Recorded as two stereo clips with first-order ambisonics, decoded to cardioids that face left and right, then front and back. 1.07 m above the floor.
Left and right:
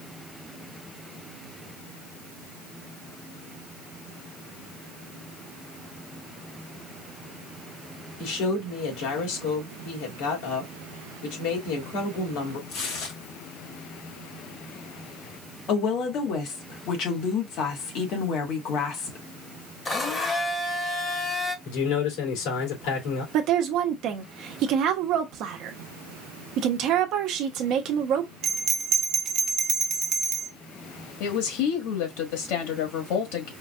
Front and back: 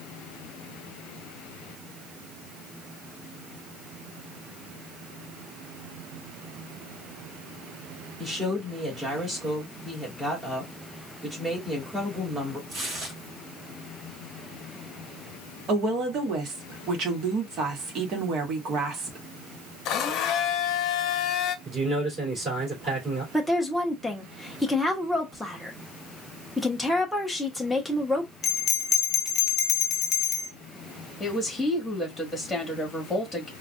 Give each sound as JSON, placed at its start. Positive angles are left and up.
{"t": 8.2, "sound": "a woman speaking", "azimuth_deg": 100, "distance_m": 2.5}
{"t": 12.7, "sound": "tearing paper", "azimuth_deg": 120, "distance_m": 3.0}
{"t": 15.7, "sound": "a woman speaking", "azimuth_deg": 130, "distance_m": 1.6}
{"t": 19.9, "sound": "a blender", "azimuth_deg": 15, "distance_m": 0.9}
{"t": 21.6, "sound": "a man speaking", "azimuth_deg": 115, "distance_m": 3.0}
{"t": 23.3, "sound": "a woman speaking", "azimuth_deg": -90, "distance_m": 0.9}
{"t": 28.4, "sound": "a bell", "azimuth_deg": -60, "distance_m": 0.8}
{"t": 31.2, "sound": "a woman speaking", "azimuth_deg": 80, "distance_m": 1.7}